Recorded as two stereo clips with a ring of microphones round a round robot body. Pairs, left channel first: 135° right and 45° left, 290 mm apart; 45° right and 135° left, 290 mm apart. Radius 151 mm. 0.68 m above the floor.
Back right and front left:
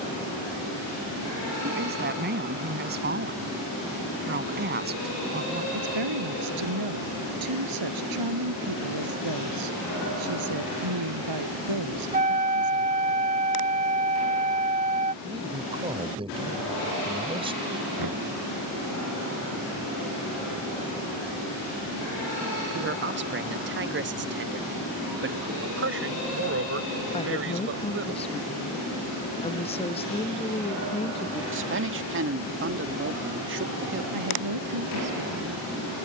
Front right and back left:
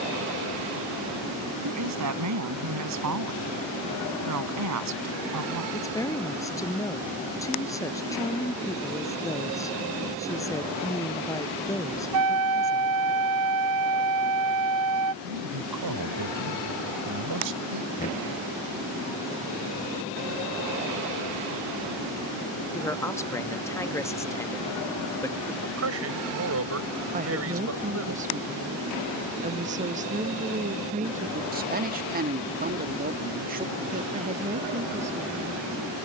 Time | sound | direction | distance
1.6 | a woman speaking | 100° left | ?
5.7 | a woman speaking | 35° left | ?
12.1 | a flute | 110° left | ?
15.2 | a man speaking | 115° left | ?
18.0 | knocking | 20° left | ?
22.7 | a man speaking | 30° left | ?
25.6 | a man speaking | 95° left | ?
27.1 | a woman speaking | 175° left | ?
31.5 | a man speaking | 80° left | ?
34.1 | a woman speaking | 65° left | ?